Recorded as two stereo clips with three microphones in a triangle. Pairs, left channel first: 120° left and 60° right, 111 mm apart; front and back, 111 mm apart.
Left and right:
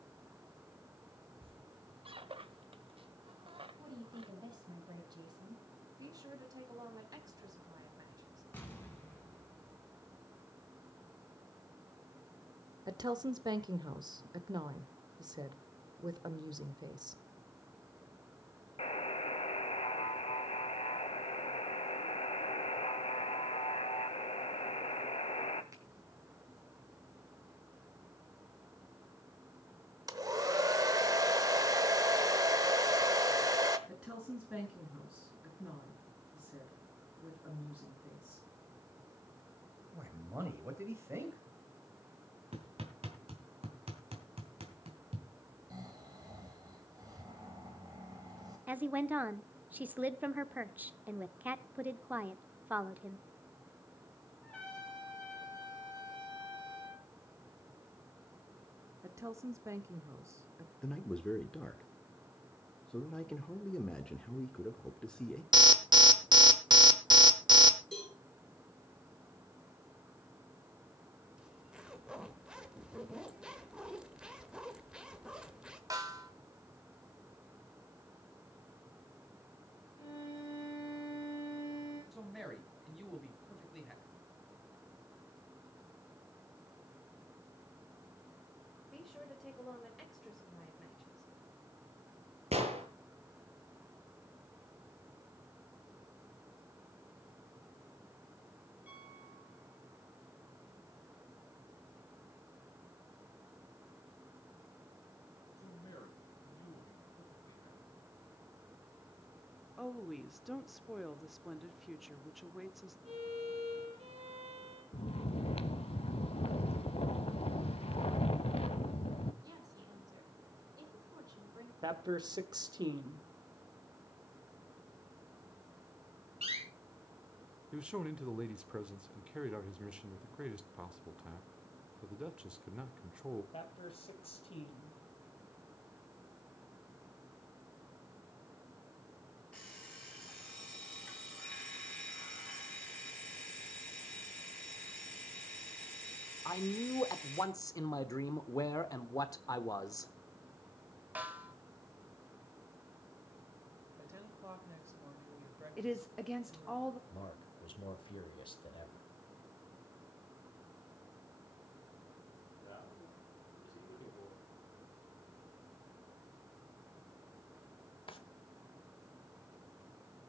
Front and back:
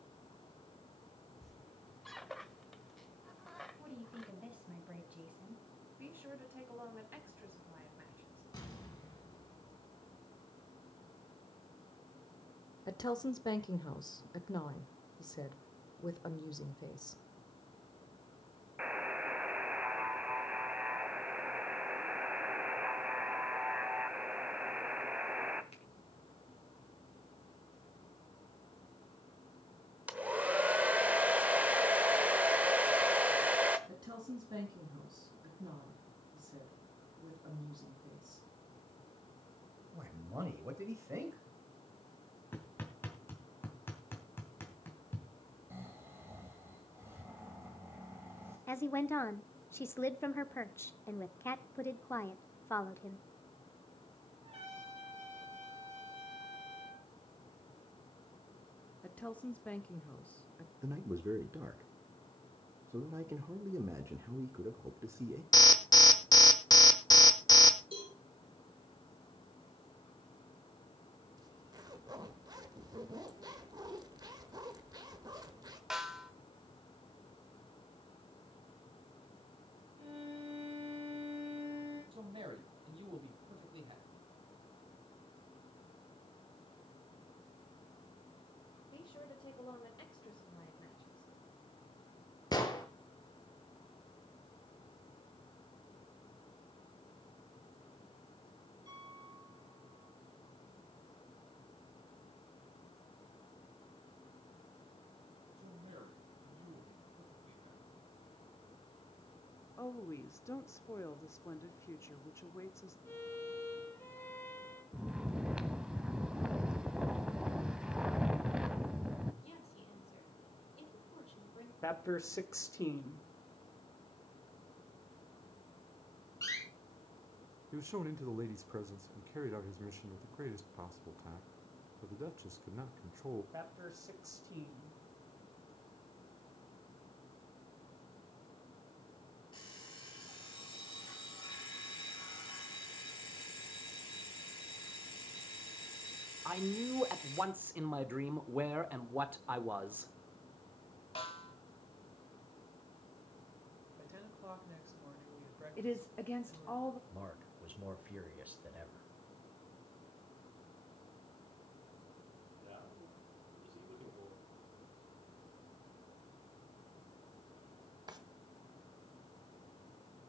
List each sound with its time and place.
1.4 s a squeak: 90° right, 0.6 m
3.8 s a woman speaking: 105° right, 3 m
6.0 s a woman speaking: 110° right, 3 m
8.5 s an explosion: 50° left, 3 m
12.9 s a woman speaking: 30° right, 1.1 m
18.8 s a buzzer: 105° left, 1.0 m
25.7 s a finger snap: 5° right, 3.5 m
30.1 s a hair dryer: 105° right, 1.0 m
33.9 s a woman speaking: 140° right, 6.5 m
39.9 s a man speaking: 125° right, 2 m
42.5 s hammering: 70° right, 3 m
45.7 s snoring: 115° right, 5 m
48.7 s a woman speaking: 15° right, 0.7 m
54.4 s a trumpet: 165° right, 6.5 m
59.0 s a woman speaking: 60° right, 0.8 m
60.8 s a man speaking: 170° right, 1.1 m
65.5 s an alarm: 35° right, 1.2 m
67.9 s a cowbell: 155° right, 9.5 m
71.4 s a zipper: 140° right, 1.3 m
75.9 s a snare drum: 95° right, 1.8 m
80.0 s a violin: 175° left, 7.5 m
82.1 s a man speaking: 150° right, 3.5 m
88.9 s a woman speaking: 30° left, 1.7 m
92.5 s an explosion: 50° right, 2.5 m
98.9 s a piano: 135° right, 6.5 m
105.6 s a man speaking: 175° left, 7 m
109.8 s a woman speaking: 25° left, 0.9 m
113.0 s a violin: 70° right, 3.5 m
114.9 s snoring: 100° left, 0.8 m
119.4 s a woman speaking: 10° right, 4.5 m
121.8 s a man speaking: 45° right, 1.5 m
126.4 s a door slam: 60° right, 2.5 m
127.7 s a man speaking: 135° right, 1.0 m
133.5 s a man speaking: 125° left, 2.5 m
139.5 s an alarm clock: 40° left, 4 m
146.4 s a man speaking: 125° left, 1.0 m
151.2 s a snare drum: 15° left, 1.0 m
154.0 s a woman speaking: 120° right, 2 m
155.8 s a woman speaking: 25° left, 1.2 m
157.1 s a man speaking: 110° left, 1.7 m
162.6 s a man speaking: 170° left, 9.5 m
168.1 s a drawer: 140° left, 1.2 m